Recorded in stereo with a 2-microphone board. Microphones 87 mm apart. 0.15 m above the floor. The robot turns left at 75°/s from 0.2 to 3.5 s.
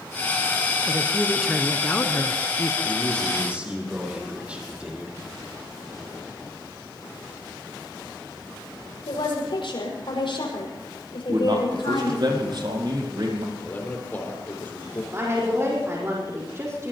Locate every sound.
0.9 s a woman speaking: 135° right, 1.4 m; by 2.7 s 85° left, 1.4 m
2.8 s a man speaking: 35° left, 5 m; by 5.2 s 15° right, 5 m
9.1 s a woman speaking: 70° left (ahead or behind), 6 m
11.3 s a man speaking: 60° right (ahead or behind), 4.5 m
13.6 s a man speaking: 20° left (ahead or behind), 5 m
15.1 s a woman speaking: 30° right (ahead or behind), 6 m